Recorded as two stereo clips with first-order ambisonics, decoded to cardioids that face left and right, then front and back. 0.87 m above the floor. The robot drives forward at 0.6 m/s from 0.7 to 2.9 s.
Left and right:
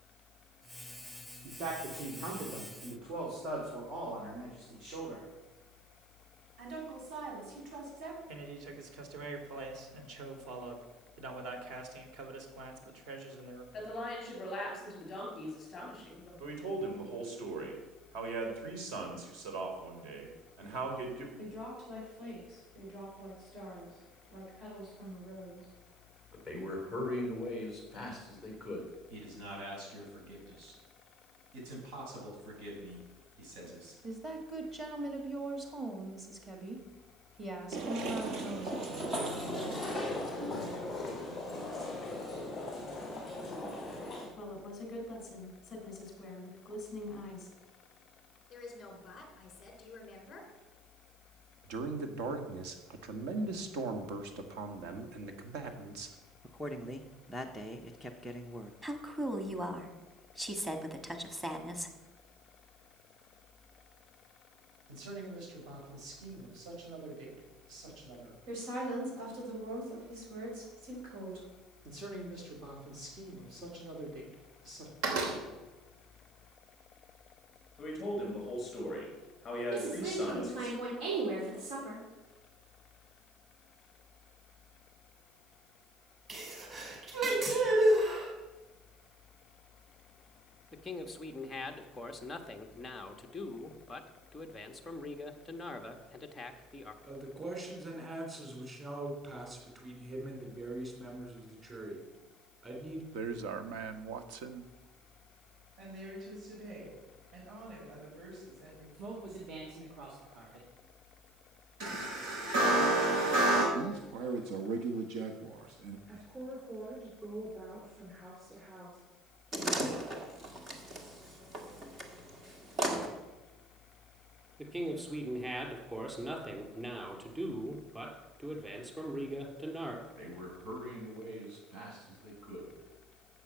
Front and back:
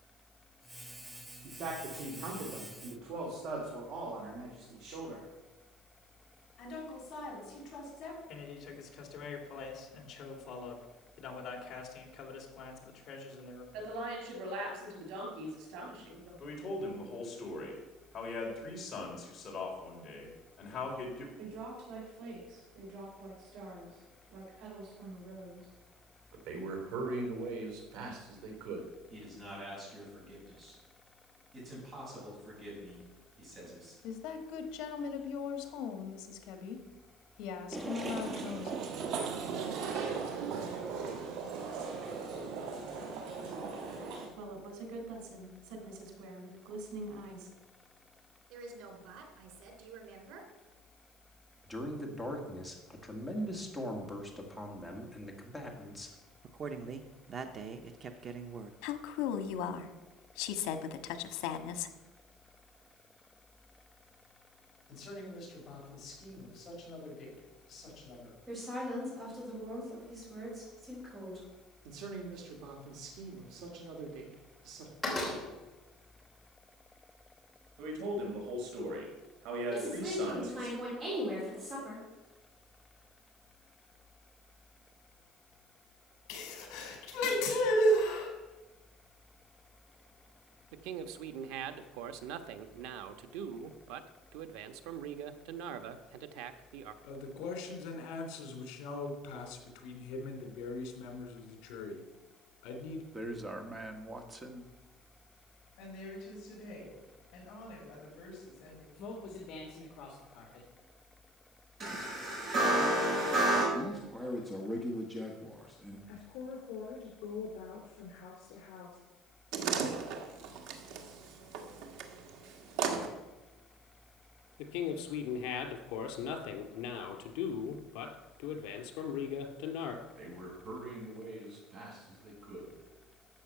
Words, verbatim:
In fact, the king counted them, and the twelve studs were all on Her Majesty's shoulder. And Uncle Silas, you trust them? And he took his customary place, and Cho followed, but not without casting a covetous glance at the treasures in their... That the lion should relapse into the donkey is astonishing. But we told him the whole story, how he had three sons who set off one day, and how he had given... They dropped like flakes, they dropped like stars, like petals from a rose. But they were hurrying away as fast as they could. He does not ask your forgiveness. It's impossible to forgive me, he says this. Is that good gentleman of yours home, Missus Kebby? He asked. Well, it was a good lesson, said Missus Ware with glistening eyes. There is no but, I said. Do you remember? During the darkness, a tremendous storm burst upon them and the combatants. Accordingly, that day it kept getting worse. How cruel you are, she said with a touch of sadness. Concerning Mister Boffin's scheme of such another date, such another. Her silence after the warmth of his words seemed cold. Concerning Mister Boffin's scheme of such another date, such So we told him the whole story, how he had Missus three sons. Missus Find one anywhere for the supper. The King of Sweden had, of course, nothing now to do but to advance from Riga to Narva and attack the Ark. Uh, the questions and answers which now pass between him and the various members of the jury. I need... There's our man, Watson. And there it is today, and on it are the verses and... Smoke was advancing across the carpet. These pirates are regular jaguars, and... A poor horde go about from house to house. The King of Sweden had, of course, nothing now to do but to advance from Riga to Narva. They were hurrying away as fast as they could.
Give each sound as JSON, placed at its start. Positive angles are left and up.
{"t": 1.4, "sound": "a man speaking", "azimuth_deg": -130, "distance_m": 2.0}
{"t": 6.6, "sound": "a woman speaking", "azimuth_deg": -60, "distance_m": 6.0}
{"t": 8.3, "sound": "a man speaking", "azimuth_deg": -60, "distance_m": 2.5}
{"t": 13.7, "sound": "a woman speaking", "azimuth_deg": 160, "distance_m": 5.5}
{"t": 16.4, "sound": "a man speaking", "azimuth_deg": -70, "distance_m": 3.5}
{"t": 21.4, "sound": "a woman speaking", "azimuth_deg": -155, "distance_m": 4.5}
{"t": 26.3, "sound": "a man speaking", "azimuth_deg": -175, "distance_m": 3.5}
{"t": 29.1, "sound": "a man speaking", "azimuth_deg": -115, "distance_m": 6.0}
{"t": 34.0, "sound": "a woman speaking", "azimuth_deg": -25, "distance_m": 1.8}
{"t": 37.7, "sound": "footsteps", "azimuth_deg": -105, "distance_m": 1.3}
{"t": 44.4, "sound": "a woman speaking", "azimuth_deg": 160, "distance_m": 3.5}
{"t": 48.5, "sound": "a woman speaking", "azimuth_deg": 155, "distance_m": 3.0}
{"t": 51.6, "sound": "a man speaking", "azimuth_deg": -90, "distance_m": 1.9}
{"t": 56.4, "sound": "a man speaking", "azimuth_deg": 180, "distance_m": 0.7}
{"t": 58.8, "sound": "a woman speaking", "azimuth_deg": -10, "distance_m": 1.3}
{"t": 64.9, "sound": "a man speaking", "azimuth_deg": -65, "distance_m": 5.0}
{"t": 68.5, "sound": "a woman speaking", "azimuth_deg": -110, "distance_m": 5.5}
{"t": 71.8, "sound": "a man speaking", "azimuth_deg": -150, "distance_m": 2.0}
{"t": 75.0, "sound": "a door slam", "azimuth_deg": -85, "distance_m": 3.0}
{"t": 77.8, "sound": "a man speaking", "azimuth_deg": 160, "distance_m": 5.5}
{"t": 79.7, "sound": "a woman speaking", "azimuth_deg": -120, "distance_m": 3.0}
{"t": 86.3, "sound": "a sneeze", "azimuth_deg": -30, "distance_m": 4.5}
{"t": 90.7, "sound": "a man speaking", "azimuth_deg": 170, "distance_m": 1.0}
{"t": 97.0, "sound": "a man speaking", "azimuth_deg": -20, "distance_m": 3.0}
{"t": 103.1, "sound": "a man speaking", "azimuth_deg": -105, "distance_m": 1.2}
{"t": 105.8, "sound": "a woman speaking", "azimuth_deg": -45, "distance_m": 6.5}
{"t": 108.9, "sound": "a man speaking", "azimuth_deg": -45, "distance_m": 2.0}
{"t": 111.8, "sound": "a chime", "azimuth_deg": -120, "distance_m": 6.5}
{"t": 113.7, "sound": "a man speaking", "azimuth_deg": -95, "distance_m": 1.2}
{"t": 116.1, "sound": "a woman speaking", "azimuth_deg": -15, "distance_m": 3.0}
{"t": 119.5, "sound": "a door slam", "azimuth_deg": -155, "distance_m": 1.5}
{"t": 124.6, "sound": "a man speaking", "azimuth_deg": -10, "distance_m": 2.5}
{"t": 130.0, "sound": "a man speaking", "azimuth_deg": -130, "distance_m": 5.5}